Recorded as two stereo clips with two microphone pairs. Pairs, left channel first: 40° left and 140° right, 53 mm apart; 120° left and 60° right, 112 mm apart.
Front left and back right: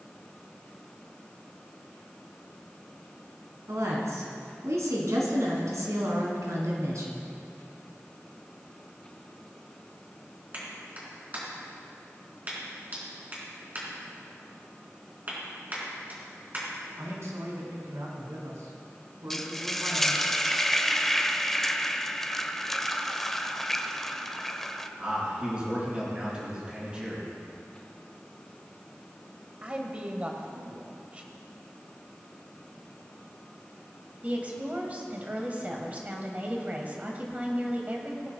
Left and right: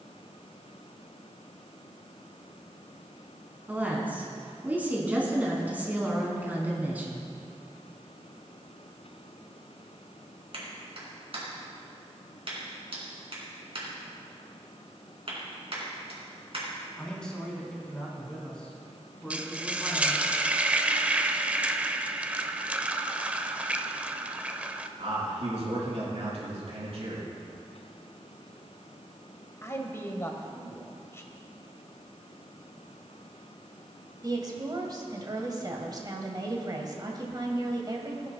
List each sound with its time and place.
3.7 s a woman speaking: 135° right, 2.5 m
10.5 s a clap: 85° right, 3.5 m
17.0 s a man speaking: 160° right, 2.5 m
19.3 s frying: 25° right, 0.6 m
25.0 s a man speaking: 70° right, 4.5 m
29.6 s a man speaking: 170° left, 1.1 m
34.2 s a woman speaking: 90° right, 1.7 m